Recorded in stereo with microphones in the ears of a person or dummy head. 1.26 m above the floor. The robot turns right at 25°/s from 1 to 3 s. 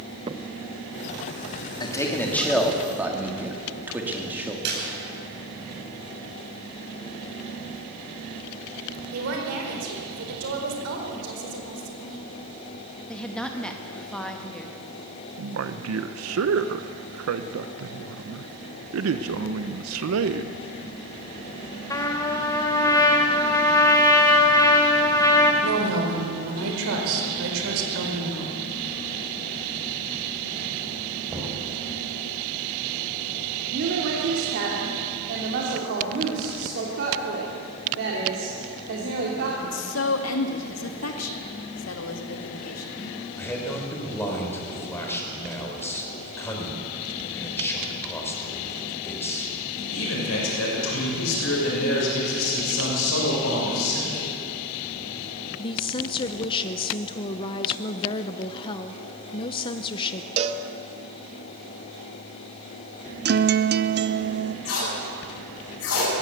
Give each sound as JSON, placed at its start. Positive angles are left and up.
{"t": 0.3, "sound": "a crack", "side_deg": -30, "distance_m": 0.9}
{"t": 1.8, "sound": "a man speaking", "side_deg": 20, "distance_m": 3.0}
{"t": 4.7, "sound": "a clap", "side_deg": -65, "distance_m": 10.0}
{"t": 9.1, "sound": "a woman speaking", "side_deg": -80, "distance_m": 4.5}
{"t": 13.1, "sound": "a woman speaking", "side_deg": 5, "distance_m": 1.9}
{"t": 15.4, "sound": "a man speaking", "side_deg": -85, "distance_m": 0.7}
{"t": 21.9, "sound": "a trumpet", "side_deg": 15, "distance_m": 2.5}
{"t": 25.6, "sound": "a woman speaking", "side_deg": -75, "distance_m": 4.5}
{"t": 31.3, "sound": "knocking", "side_deg": -25, "distance_m": 5.5}
{"t": 33.7, "sound": "a woman speaking", "side_deg": -65, "distance_m": 3.5}
{"t": 39.6, "sound": "a woman speaking", "side_deg": 70, "distance_m": 2.0}
{"t": 43.4, "sound": "a man speaking", "side_deg": 15, "distance_m": 5.0}
{"t": 49.8, "sound": "a man speaking", "side_deg": 80, "distance_m": 6.5}
{"t": 55.6, "sound": "a woman speaking", "side_deg": 30, "distance_m": 0.8}
{"t": 60.4, "sound": "a cowbell", "side_deg": -35, "distance_m": 1.1}
{"t": 63.2, "sound": "a guitar", "side_deg": -45, "distance_m": 0.5}
{"t": 64.7, "sound": "tape being pulled", "side_deg": 85, "distance_m": 7.5}